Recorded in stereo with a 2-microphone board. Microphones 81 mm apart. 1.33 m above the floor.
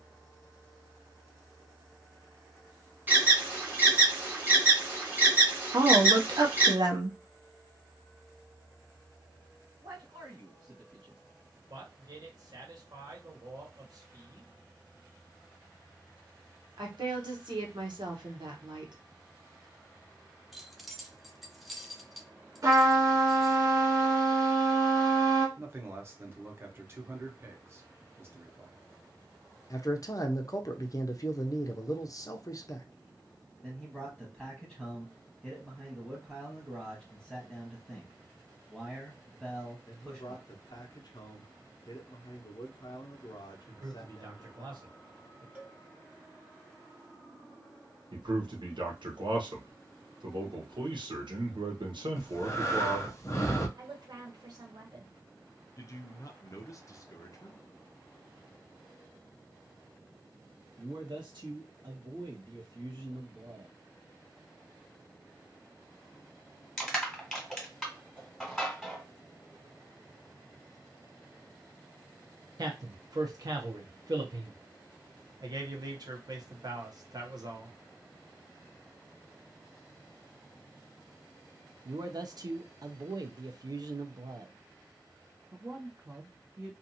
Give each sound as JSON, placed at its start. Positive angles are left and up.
{"t": 3.1, "sound": "an alarm", "side_deg": -25, "distance_m": 1.4}
{"t": 5.7, "sound": "a woman speaking", "side_deg": -60, "distance_m": 0.7}
{"t": 9.8, "sound": "a man speaking", "side_deg": -75, "distance_m": 1.6}
{"t": 11.7, "sound": "a man speaking", "side_deg": -50, "distance_m": 1.2}
{"t": 16.8, "sound": "a woman speaking", "side_deg": -65, "distance_m": 1.2}
{"t": 20.5, "sound": "keys jangling", "side_deg": 0, "distance_m": 0.5}
{"t": 22.6, "sound": "a trumpet", "side_deg": -45, "distance_m": 1.0}
{"t": 25.6, "sound": "a man speaking", "side_deg": -30, "distance_m": 0.8}
{"t": 29.7, "sound": "a man speaking", "side_deg": 45, "distance_m": 0.6}
{"t": 33.6, "sound": "a man speaking", "side_deg": 5, "distance_m": 1.0}
{"t": 39.9, "sound": "a man speaking", "side_deg": 65, "distance_m": 0.8}
{"t": 43.7, "sound": "a man speaking", "side_deg": -65, "distance_m": 1.2}
{"t": 45.5, "sound": "a cowbell", "side_deg": -20, "distance_m": 1.7}
{"t": 48.1, "sound": "a man speaking", "side_deg": -80, "distance_m": 1.0}
{"t": 52.2, "sound": "breathing", "side_deg": 40, "distance_m": 0.6}
{"t": 53.8, "sound": "a woman speaking", "side_deg": -60, "distance_m": 1.0}
{"t": 55.8, "sound": "a man speaking", "side_deg": 45, "distance_m": 0.7}
{"t": 60.8, "sound": "a man speaking", "side_deg": -70, "distance_m": 1.5}
{"t": 66.8, "sound": "crushing", "side_deg": 5, "distance_m": 1.8}
{"t": 72.6, "sound": "a man speaking", "side_deg": -55, "distance_m": 0.7}
{"t": 75.4, "sound": "a man speaking", "side_deg": -55, "distance_m": 0.9}
{"t": 81.8, "sound": "a man speaking", "side_deg": -55, "distance_m": 0.6}
{"t": 85.5, "sound": "a woman speaking", "side_deg": -40, "distance_m": 1.1}